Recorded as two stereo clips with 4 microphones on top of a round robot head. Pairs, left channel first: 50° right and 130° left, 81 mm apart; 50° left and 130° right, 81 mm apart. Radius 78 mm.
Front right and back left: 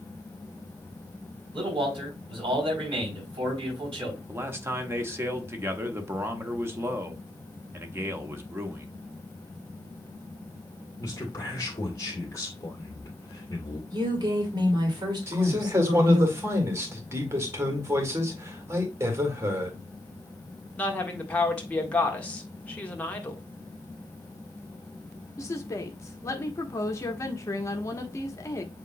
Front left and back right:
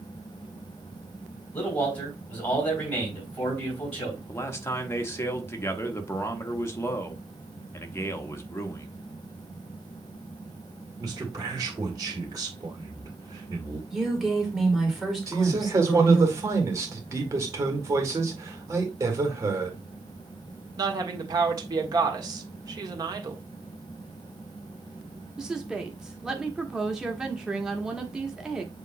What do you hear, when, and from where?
1.5 s a man speaking: 110° left, 3.5 m
4.3 s a man speaking: 90° left, 1.2 m
11.0 s a man speaking: 95° right, 2 m
13.9 s a woman speaking: 140° left, 2.5 m
15.3 s a man speaking: 175° right, 1.9 m
20.8 s a woman speaking: 115° right, 1.5 m
25.4 s a woman speaking: 55° right, 1.1 m